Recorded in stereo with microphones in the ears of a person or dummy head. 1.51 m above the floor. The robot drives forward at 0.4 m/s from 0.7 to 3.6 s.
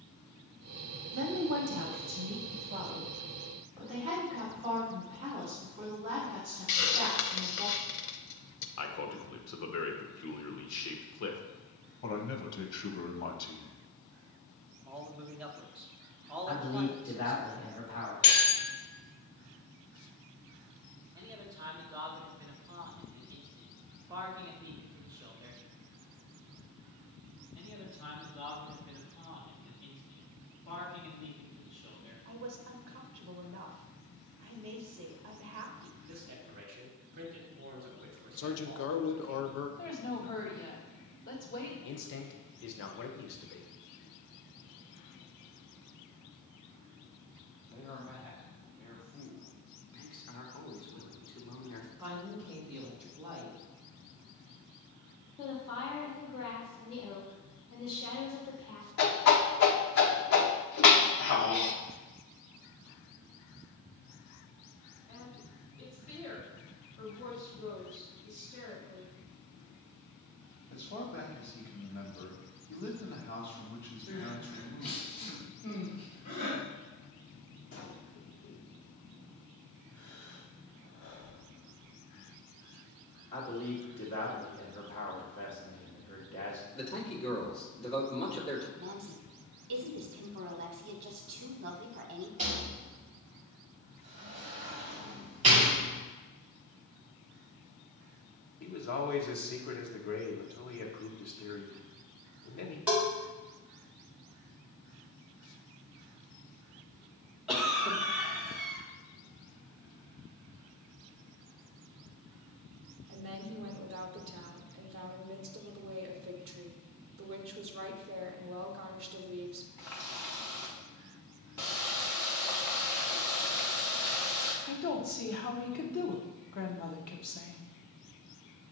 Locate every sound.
1.1 s a woman speaking: 75° right (ahead or behind), 0.6 m; by 7.7 s 30° right (ahead or behind), 1.2 m
6.7 s a hiss: 70° left (ahead or behind), 0.6 m
8.8 s a man speaking: 80° left, 0.8 m
12.0 s a man speaking: 55° left (ahead or behind), 0.7 m
14.9 s a man speaking: 5° right (ahead or behind), 0.7 m
16.5 s a man speaking: 65° left (ahead or behind), 1.7 m
18.2 s a bell: 65° left (ahead or behind), 1.5 m
21.1 s a man speaking: 20° right (ahead or behind), 0.9 m
27.6 s a man speaking: 20° left (ahead or behind), 2 m
32.2 s a woman speaking: 55° right (ahead or behind), 0.7 m
36.1 s a man speaking: 50° right (ahead or behind), 0.8 m
38.4 s a man speaking: 70° left (ahead or behind), 0.6 m
39.8 s a woman speaking: 60° left (ahead or behind), 1.5 m
41.8 s a man speaking: 55° left (ahead or behind), 0.7 m
47.7 s a man speaking: 25° left (ahead or behind), 1.1 m
49.9 s a man speaking: 65° left (ahead or behind), 1.1 m
52.0 s a woman speaking: 5° right (ahead or behind), 2.0 m
55.4 s a woman speaking: 25° left (ahead or behind), 2.0 m
59.0 s a whoosh: 55° left (ahead or behind), 0.6 m
65.1 s a woman speaking: 35° left (ahead or behind), 1.5 m
70.7 s a man speaking: 50° left (ahead or behind), 1.2 m
74.1 s crying: 30° left (ahead or behind), 2 m
77.7 s breathing: 40° left (ahead or behind), 1.1 m
83.3 s a man speaking: 40° left (ahead or behind), 1.8 m
86.7 s a man speaking: 30° left (ahead or behind), 2 m
88.8 s a woman speaking: 50° right (ahead or behind), 0.7 m
92.4 s a rattle: 35° right (ahead or behind), 0.9 m
98.6 s a man speaking: 50° left (ahead or behind), 0.9 m
102.9 s a bell: 5° right (ahead or behind), 1.2 m
107.5 s a cough: 5° right (ahead or behind), 1.1 m
113.1 s a woman speaking: 60° right (ahead or behind), 0.5 m
119.8 s a running tap: 10° left (ahead or behind), 0.6 m
124.6 s a woman speaking: 50° left (ahead or behind), 0.8 m